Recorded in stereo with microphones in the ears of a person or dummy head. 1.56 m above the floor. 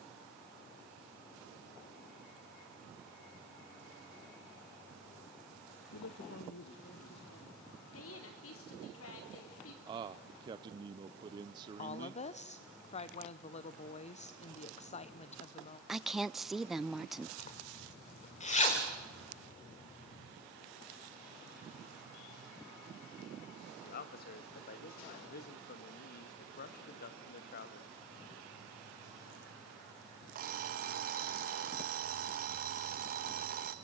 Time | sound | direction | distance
5.9 | a man speaking | 70° left (ahead or behind) | 0.9 m
7.9 | a woman speaking | 85° left | 4 m
9.9 | a man speaking | 30° right (ahead or behind) | 0.6 m
11.8 | a woman speaking | 40° left (ahead or behind) | 1.2 m
15.9 | a woman speaking | 5° left (ahead or behind) | 0.8 m
17.4 | a zipper | 45° left (ahead or behind) | 3.5 m
23.8 | a man speaking | 60° left (ahead or behind) | 1.8 m
30.4 | an alarm clock | 40° right (ahead or behind) | 1.0 m